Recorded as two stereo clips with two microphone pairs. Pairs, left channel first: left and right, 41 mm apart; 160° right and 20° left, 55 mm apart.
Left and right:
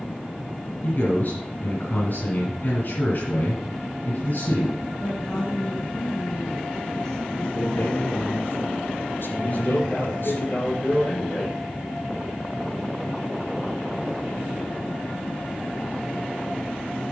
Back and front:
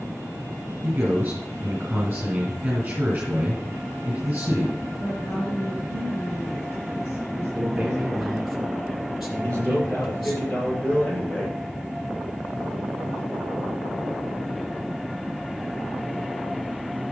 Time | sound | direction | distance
0.8 | a man speaking | 80° left | 2.5 m
5.0 | a woman speaking | 165° left | 4.5 m
7.5 | a man speaking | 110° left | 3.5 m
9.4 | a man speaking | 140° left | 4.5 m